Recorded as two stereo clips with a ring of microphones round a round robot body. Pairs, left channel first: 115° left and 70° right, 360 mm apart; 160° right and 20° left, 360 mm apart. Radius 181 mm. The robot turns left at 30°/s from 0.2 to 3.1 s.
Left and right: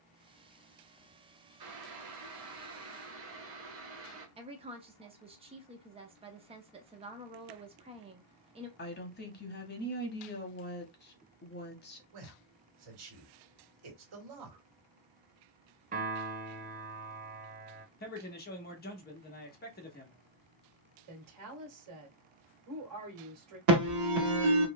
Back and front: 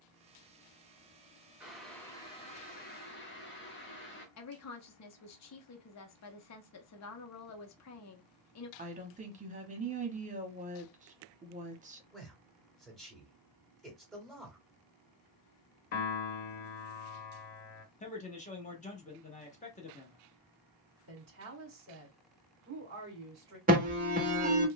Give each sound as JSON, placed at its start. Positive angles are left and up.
{"t": 1.6, "sound": "boiling", "azimuth_deg": -65, "distance_m": 1.2}
{"t": 4.4, "sound": "a woman speaking", "azimuth_deg": -135, "distance_m": 0.7}
{"t": 8.8, "sound": "a woman speaking", "azimuth_deg": 75, "distance_m": 1.1}
{"t": 12.1, "sound": "a man speaking", "azimuth_deg": -70, "distance_m": 1.9}
{"t": 15.9, "sound": "a piano", "azimuth_deg": -135, "distance_m": 0.9}
{"t": 18.0, "sound": "a man speaking", "azimuth_deg": 150, "distance_m": 1.1}
{"t": 21.1, "sound": "a woman speaking", "azimuth_deg": -25, "distance_m": 1.7}
{"t": 23.7, "sound": "an alarm", "azimuth_deg": -40, "distance_m": 1.4}